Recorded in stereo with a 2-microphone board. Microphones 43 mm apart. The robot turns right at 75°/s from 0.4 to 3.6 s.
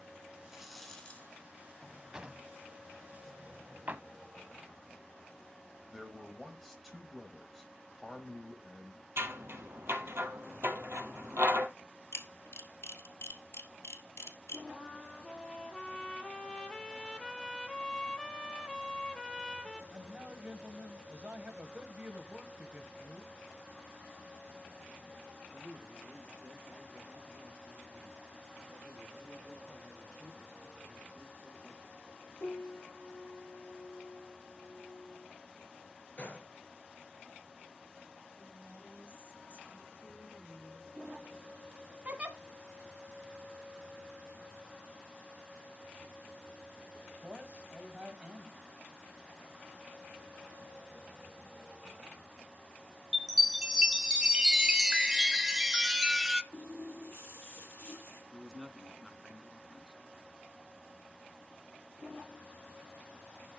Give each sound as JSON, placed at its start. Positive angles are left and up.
{"t": 0.3, "sound": "a rattle", "azimuth_deg": -25, "distance_m": 2.5}
{"t": 1.8, "sound": "a drawer", "side_deg": 5, "distance_m": 0.5}
{"t": 5.9, "sound": "a man speaking", "side_deg": 0, "distance_m": 1.3}
{"t": 9.2, "sound": "scissors", "side_deg": -65, "distance_m": 1.3}
{"t": 12.1, "sound": "a camera shutter", "side_deg": 80, "distance_m": 1.7}
{"t": 14.7, "sound": "a trumpet", "side_deg": 10, "distance_m": 1.0}
{"t": 19.9, "sound": "a man speaking", "side_deg": -35, "distance_m": 1.2}
{"t": 25.5, "sound": "a man speaking", "side_deg": 55, "distance_m": 5.5}
{"t": 32.4, "sound": "a piano", "side_deg": 45, "distance_m": 6.5}
{"t": 36.2, "sound": "a gunshot", "side_deg": 35, "distance_m": 2.5}
{"t": 38.4, "sound": "a woman speaking", "side_deg": 50, "distance_m": 6.5}
{"t": 42.0, "sound": "a giggle", "side_deg": -35, "distance_m": 1.4}
{"t": 47.1, "sound": "a man speaking", "side_deg": -35, "distance_m": 1.6}
{"t": 53.1, "sound": "a chime", "side_deg": -15, "distance_m": 0.6}
{"t": 56.5, "sound": "a running tap", "side_deg": 40, "distance_m": 5.0}
{"t": 58.3, "sound": "a man speaking", "side_deg": -10, "distance_m": 2.0}